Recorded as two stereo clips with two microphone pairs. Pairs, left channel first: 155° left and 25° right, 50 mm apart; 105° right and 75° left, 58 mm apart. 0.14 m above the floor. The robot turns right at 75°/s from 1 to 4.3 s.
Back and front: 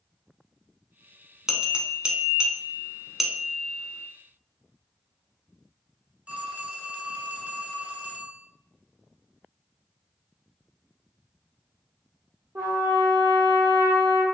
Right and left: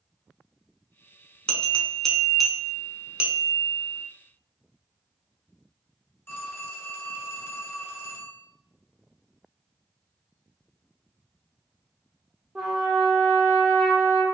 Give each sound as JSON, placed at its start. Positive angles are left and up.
{"t": 1.5, "sound": "a bell", "azimuth_deg": -80, "distance_m": 1.0}
{"t": 6.3, "sound": "a phone ringing", "azimuth_deg": -75, "distance_m": 1.5}
{"t": 12.6, "sound": "a trumpet", "azimuth_deg": 0, "distance_m": 1.7}